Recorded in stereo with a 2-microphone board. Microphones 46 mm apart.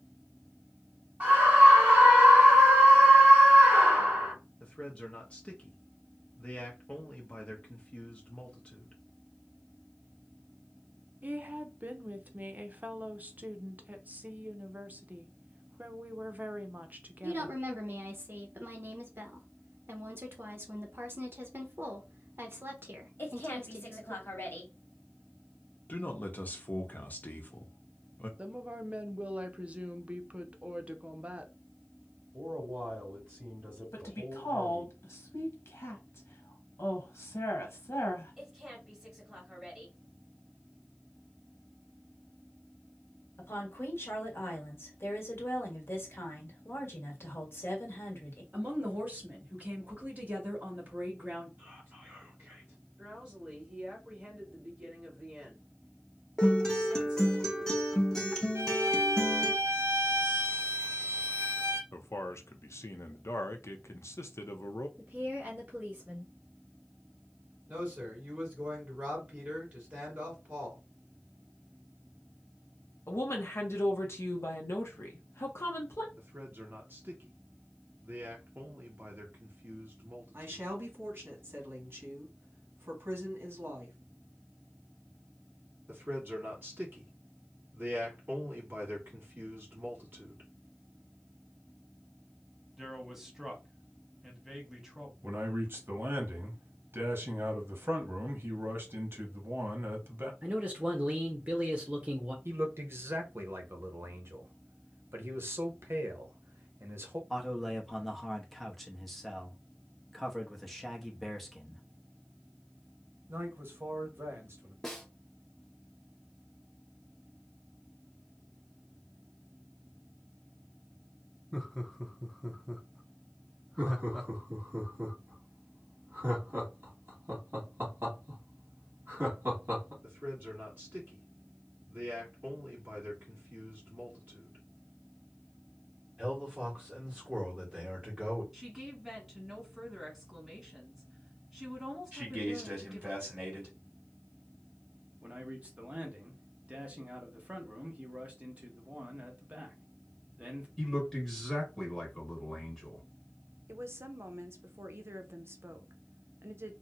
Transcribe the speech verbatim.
The threads are not sticky. They act only by their confused multitude. He had been with me a fellow student at C University, where we were very much together. You don't remember me, I see, but my name is Belle. And once or twice, when the parsonage has been full, I've slept here. It can't be six o'clock already. Do not let us forecast evil. Some of our men will, I presume, be put hors de combat. For a while, it seemed as if But the to be called a sweet cat. Oh, Sarah, Sarah. It can't be six o'clock already. Upon Queen Charlotte Islands, there is a dwelling of this kind, large enough to hold seven hundred. Among the horsemen who came quickly together on the parade ground, drowsily, he apprehended the beginning of the end. So far as could be seen in the dark, it consisted of a rope. The pier and the policeman. No, sir. You was going to rob Peter to stand off Paul. A woman handed over to you by a notary. How commonplace. The threads are not sticky. They act only by their confused multitude. I shall be fortunate, said Ling Chu, for prison is life. The threads are not sticky. They act only by their confused multitude. Darrow was struck and vaguely troubled. When I reached the landing, dashing out of the front room, he rushed into the one at the back. I noticed one lean, bilious-looking one. He looked exactly like the little angel, but he was so pale, and his whole... Otto lay upon the hard couch in his cell, covered with a shaggy bearskin. Night was far advanced when... The threads are not sticky. They act only by their confused multitude. Tell the fox and the squirrel that they are to go. She gave vent to no further exclamations. She would almost She gazed at him fascinated. When I reached the landing, dashing out of the front room, he rushed into the one at the back. Then he looked exactly like the little angel. It was some moments before either of them spoke, and it did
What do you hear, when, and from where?
1.2 s a scream: 40° right (ahead or behind), 1.7 m
4.6 s a man speaking: 25° left (ahead or behind), 0.6 m
11.2 s a woman speaking: 35° right (ahead or behind), 0.6 m
17.2 s a woman speaking: 50° right (ahead or behind), 0.9 m
23.2 s a woman speaking: 60° left (ahead or behind), 1.4 m
25.9 s a man speaking: 40° left (ahead or behind), 0.8 m
28.4 s a woman speaking: 25° right (ahead or behind), 0.5 m
32.3 s a man speaking: 40° right (ahead or behind), 2.5 m
33.9 s a woman speaking: 70° left (ahead or behind), 0.9 m
38.4 s a woman speaking: 15° right (ahead or behind), 1.9 m
43.4 s a woman speaking: 60° left (ahead or behind), 1.3 m
48.5 s a woman speaking: 35° right (ahead or behind), 2.0 m
51.6 s whispering: 45° right (ahead or behind), 2 m
53.0 s a woman speaking: 20° right (ahead or behind), 1.9 m
56.4 s a guitar: 10° left (ahead or behind), 0.8 m
58.5 s a violin: 70° right (ahead or behind), 0.5 m
61.9 s a man speaking: 75° left (ahead or behind), 0.6 m
65.0 s a woman speaking: 35° right (ahead or behind), 1.5 m
67.7 s a man speaking: 35° right (ahead or behind), 2.5 m
73.1 s a woman speaking: 70° left (ahead or behind), 0.7 m
76.2 s a man speaking: 45° right (ahead or behind), 0.6 m
80.3 s a woman speaking: 55° right (ahead or behind), 1.6 m
85.9 s a man speaking: 50° right (ahead or behind), 2 m
92.8 s a man speaking: 5° right (ahead or behind), 1.2 m
95.2 s a man speaking: 50° right (ahead or behind), 1.0 m
100.4 s a man speaking: 25° right (ahead or behind), 0.7 m
102.5 s a man speaking: 60° right (ahead or behind), 0.8 m
107.3 s a man speaking: 5° left (ahead or behind), 0.7 m
113.3 s a man speaking: 55° right (ahead or behind), 1.0 m
114.8 s a snare drum: 10° left (ahead or behind), 0.8 m
121.5 s laughter: 5° left (ahead or behind), 0.6 m
123.8 s laughter: 50° right (ahead or behind), 2.0 m
130.0 s a man speaking: 50° right (ahead or behind), 2 m
136.2 s a man speaking: 25° right (ahead or behind), 1.8 m
138.5 s a woman speaking: 5° right (ahead or behind), 1.9 m
142.1 s a man speaking: 40° right (ahead or behind), 2.5 m
145.2 s a man speaking: 30° right (ahead or behind), 0.8 m
150.8 s a man speaking: 5° left (ahead or behind), 1.4 m
153.7 s a woman speaking: 60° right (ahead or behind), 0.6 m